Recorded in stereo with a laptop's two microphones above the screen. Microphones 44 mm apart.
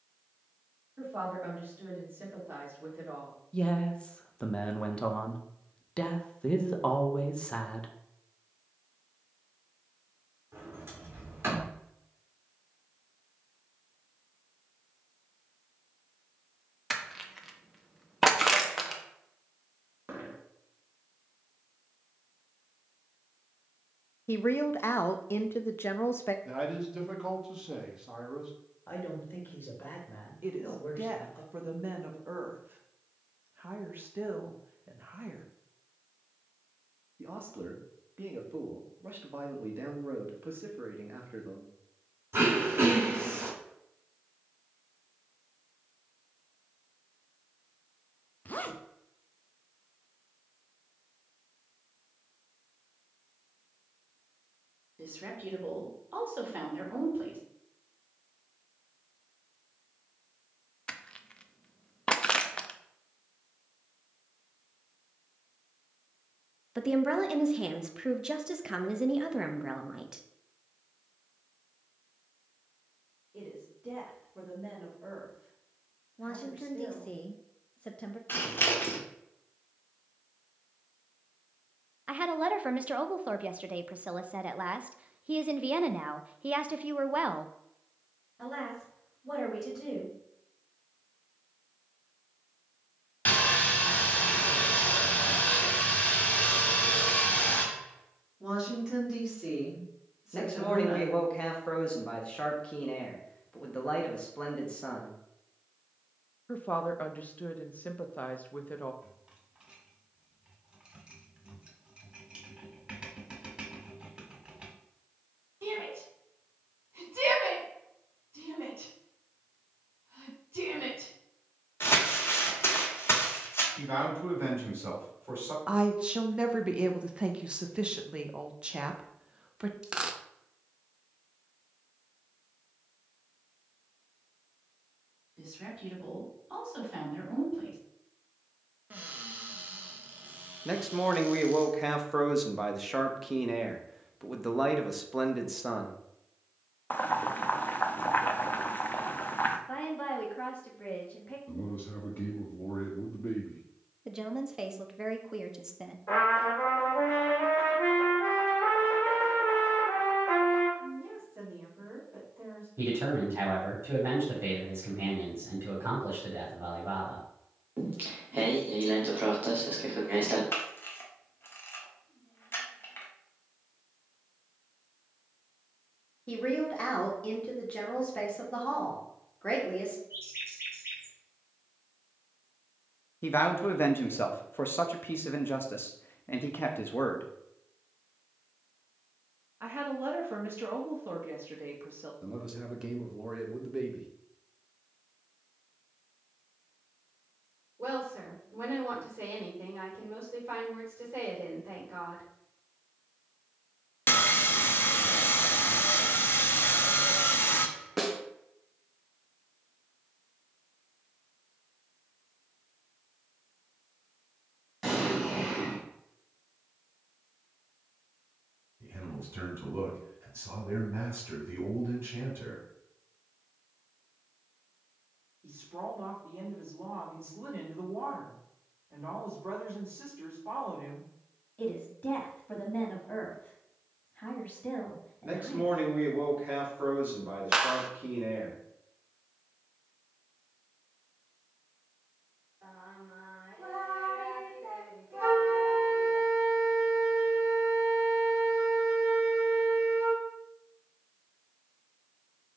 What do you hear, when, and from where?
1.0 s a woman speaking: 50° right (ahead or behind), 2.5 m
3.5 s a man speaking: 25° left (ahead or behind), 0.8 m
10.5 s a sliding door: 75° right (ahead or behind), 2.5 m
16.9 s crushing: centre (ahead or behind), 1.1 m
20.1 s a dropped coin: 65° right (ahead or behind), 1.8 m
24.3 s a woman speaking: 70° left (ahead or behind), 0.5 m
26.4 s a man speaking: 15° right (ahead or behind), 1.0 m
28.9 s a man speaking: 55° left (ahead or behind), 1.8 m
30.4 s a woman speaking: 55° right (ahead or behind), 1.0 m
37.2 s a man speaking: 60° right (ahead or behind), 1.4 m
42.3 s throat clearing: 75° right (ahead or behind), 3 m
48.5 s a zipper: 45° left (ahead or behind), 0.6 m
55.0 s a woman speaking: 50° right (ahead or behind), 1.9 m
60.9 s crushing: 25° left (ahead or behind), 0.6 m
66.8 s a woman speaking: 15° right (ahead or behind), 0.8 m
73.3 s a woman speaking: 30° right (ahead or behind), 2.5 m
76.2 s a woman speaking: 30° left (ahead or behind), 0.6 m
78.3 s scissors: 60° left (ahead or behind), 0.9 m
82.1 s a woman speaking: 35° right (ahead or behind), 0.5 m
88.4 s a woman speaking: 10° right (ahead or behind), 3 m
93.2 s sawing: 40° left (ahead or behind), 1.6 m
98.4 s a woman speaking: 15° right (ahead or behind), 2.5 m
100.3 s a man speaking: 25° left (ahead or behind), 0.9 m
106.5 s a woman speaking: 40° left (ahead or behind), 0.6 m
109.0 s a rattle: 25° right (ahead or behind), 1.8 m
115.6 s a shout: 75° right (ahead or behind), 3.5 m
121.8 s crumpling: 75° left (ahead or behind), 1.9 m
123.8 s a man speaking: 70° right (ahead or behind), 3 m
125.7 s a woman speaking: 25° right (ahead or behind), 0.7 m
129.8 s a dropped coin: 20° right (ahead or behind), 0.6 m
135.4 s a woman speaking: 25° right (ahead or behind), 3 m
138.9 s a cupboard door: 40° right (ahead or behind), 1.1 m
140.7 s a man speaking: centre (ahead or behind), 0.7 m
146.9 s boiling: 45° left (ahead or behind), 0.5 m
149.7 s a woman speaking: 35° left (ahead or behind), 1.0 m
151.5 s a man speaking: 45° left (ahead or behind), 1.5 m
154.1 s a woman speaking: 15° right (ahead or behind), 1.0 m
156.1 s a trumpet: 85° left, 2 m
160.8 s a woman speaking: 60° right (ahead or behind), 2.5 m
162.8 s a man speaking: 80° right, 2.5 m
167.8 s singing: 45° right (ahead or behind), 1.8 m
170.5 s a camera shutter: 65° left (ahead or behind), 1.2 m
176.3 s a woman speaking: 30° left (ahead or behind), 1.6 m
180.1 s a bird: 85° right, 1.9 m
183.2 s a man speaking: 65° left (ahead or behind), 0.8 m
189.6 s a woman speaking: 65° right (ahead or behind), 1.5 m
192.2 s a man speaking: 15° right (ahead or behind), 1.0 m
197.8 s a woman speaking: 70° right (ahead or behind), 3 m
204.1 s sawing: 60° left (ahead or behind), 0.5 m
208.0 s a snare drum: 5° right (ahead or behind), 1.1 m
214.8 s an explosion: centre (ahead or behind), 2.5 m
218.8 s a man speaking: 75° right (ahead or behind), 3.5 m
225.4 s a woman speaking: 65° right (ahead or behind), 3 m
231.6 s a woman speaking: 40° left (ahead or behind), 1.8 m
235.2 s a man speaking: 40° right (ahead or behind), 2 m
237.5 s a clap: 15° right (ahead or behind), 0.5 m
242.6 s singing: 70° right (ahead or behind), 3 m
245.2 s a flute: 65° right (ahead or behind), 1.7 m